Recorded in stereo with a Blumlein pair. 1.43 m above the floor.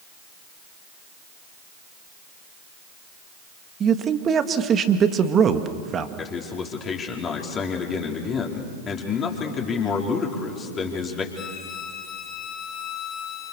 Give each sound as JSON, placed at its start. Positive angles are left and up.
{"t": 3.8, "sound": "a man speaking", "azimuth_deg": -25, "distance_m": 1.8}
{"t": 6.2, "sound": "a man speaking", "azimuth_deg": 25, "distance_m": 4.0}
{"t": 11.3, "sound": "a violin", "azimuth_deg": 15, "distance_m": 6.0}